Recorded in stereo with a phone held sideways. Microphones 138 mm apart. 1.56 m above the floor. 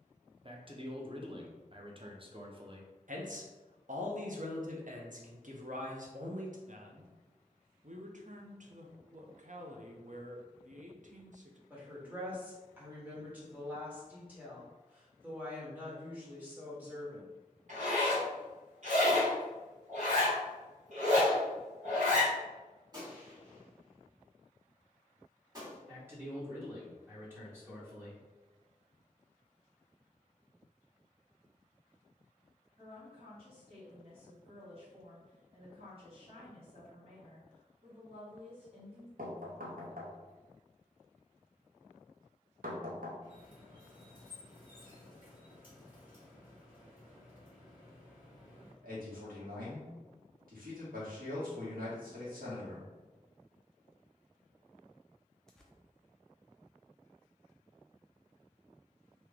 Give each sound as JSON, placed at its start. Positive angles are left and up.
{"t": 0.4, "sound": "a man speaking", "side_deg": -40, "distance_m": 0.7}
{"t": 3.1, "sound": "a man speaking", "side_deg": -60, "distance_m": 0.8}
{"t": 6.7, "sound": "a man speaking", "side_deg": -60, "distance_m": 0.6}
{"t": 11.7, "sound": "a woman speaking", "side_deg": -10, "distance_m": 1.4}
{"t": 17.7, "sound": "a zipper", "side_deg": -60, "distance_m": 1.7}
{"t": 22.9, "sound": "a gunshot", "side_deg": -30, "distance_m": 1.9}
{"t": 25.9, "sound": "a man speaking", "side_deg": -15, "distance_m": 1.4}
{"t": 32.8, "sound": "a woman speaking", "side_deg": -40, "distance_m": 2.0}
{"t": 39.2, "sound": "knocking", "side_deg": -75, "distance_m": 0.7}
{"t": 43.2, "sound": "a squeak", "side_deg": -10, "distance_m": 1.9}
{"t": 48.8, "sound": "a man speaking", "side_deg": -80, "distance_m": 1.7}
{"t": 55.5, "sound": "tearing paper", "side_deg": 5, "distance_m": 0.6}